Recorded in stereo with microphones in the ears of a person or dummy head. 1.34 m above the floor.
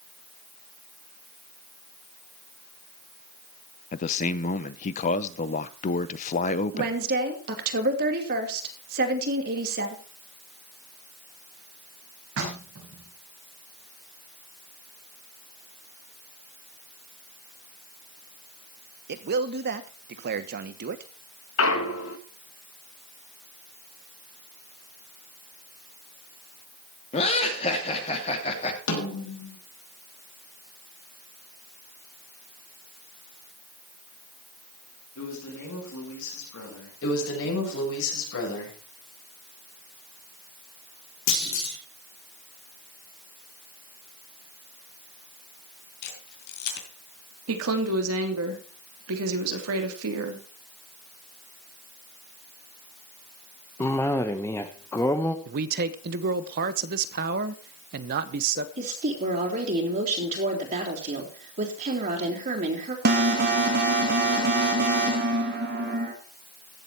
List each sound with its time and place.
3.9 s a man speaking: 45° left (ahead or behind), 0.6 m
6.7 s a woman speaking: 50° right (ahead or behind), 2.5 m
12.4 s knocking: 80° right, 5.5 m
19.1 s a man speaking: 60° right (ahead or behind), 1.1 m
21.6 s a clunk: 75° left (ahead or behind), 1.2 m
27.1 s laughter: 40° left (ahead or behind), 2.5 m
28.9 s a snare drum: 75° left (ahead or behind), 4.5 m
35.1 s a man speaking: 75° left (ahead or behind), 8 m
37.0 s a man speaking: 75° left (ahead or behind), 6.5 m
41.3 s a clunk: 80° left, 3.5 m
46.0 s a camera shutter: 55° left (ahead or behind), 3.5 m
47.5 s a woman speaking: 75° right (ahead or behind), 2.5 m
53.8 s a cough: 20° left (ahead or behind), 0.8 m
55.5 s a man speaking: 45° right (ahead or behind), 0.7 m
58.8 s a woman speaking: 40° right (ahead or behind), 3.5 m
63.0 s an alarm: 60° right (ahead or behind), 1.7 m